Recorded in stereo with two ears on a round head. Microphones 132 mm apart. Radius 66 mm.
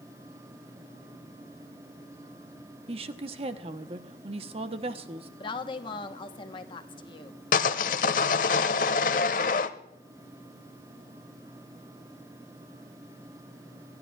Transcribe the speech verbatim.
He shook his head, however, when he saw the vessels. But all day long, I'll send my thoughts to you.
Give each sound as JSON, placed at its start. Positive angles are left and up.
{"t": 2.9, "sound": "a woman speaking", "side_deg": -40, "distance_m": 1.0}
{"t": 5.4, "sound": "a woman speaking", "side_deg": 35, "distance_m": 1.1}
{"t": 7.5, "sound": "sawing", "side_deg": 60, "distance_m": 0.8}